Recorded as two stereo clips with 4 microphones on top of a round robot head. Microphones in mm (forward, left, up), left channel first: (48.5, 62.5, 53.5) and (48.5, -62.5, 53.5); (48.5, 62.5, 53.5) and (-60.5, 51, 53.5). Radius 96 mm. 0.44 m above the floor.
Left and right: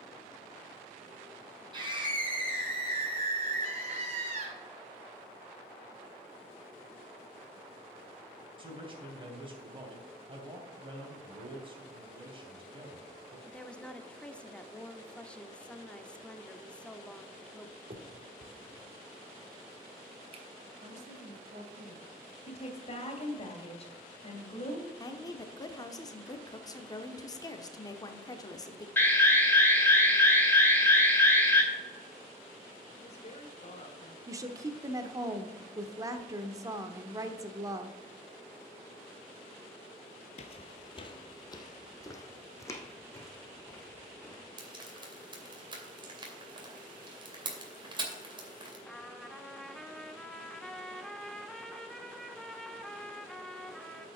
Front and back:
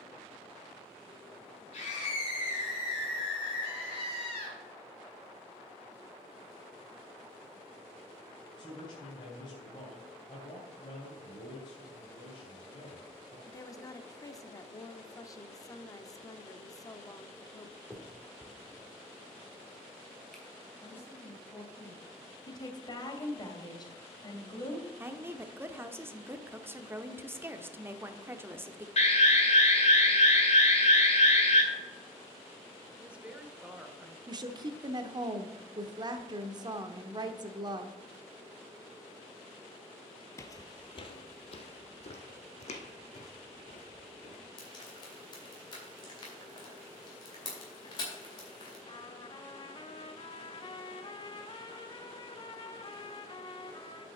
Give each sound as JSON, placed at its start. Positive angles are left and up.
{"t": 1.7, "sound": "a scream", "azimuth_deg": -40, "distance_m": 4.5}
{"t": 8.6, "sound": "a man speaking", "azimuth_deg": -45, "distance_m": 3.0}
{"t": 13.5, "sound": "a woman speaking", "azimuth_deg": 15, "distance_m": 0.8}
{"t": 17.9, "sound": "a finger snap", "azimuth_deg": -75, "distance_m": 1.3}
{"t": 20.8, "sound": "a woman speaking", "azimuth_deg": -70, "distance_m": 3.0}
{"t": 22.5, "sound": "a woman speaking", "azimuth_deg": 55, "distance_m": 2.5}
{"t": 25.0, "sound": "a woman speaking", "azimuth_deg": 130, "distance_m": 1.0}
{"t": 29.0, "sound": "an alarm", "azimuth_deg": 15, "distance_m": 3.5}
{"t": 32.9, "sound": "a woman speaking", "azimuth_deg": 110, "distance_m": 1.5}
{"t": 34.3, "sound": "a woman speaking", "azimuth_deg": -145, "distance_m": 0.9}
{"t": 40.4, "sound": "footsteps", "azimuth_deg": 65, "distance_m": 0.6}
{"t": 44.6, "sound": "frying", "azimuth_deg": -45, "distance_m": 2.5}
{"t": 48.9, "sound": "a trumpet", "azimuth_deg": 5, "distance_m": 1.0}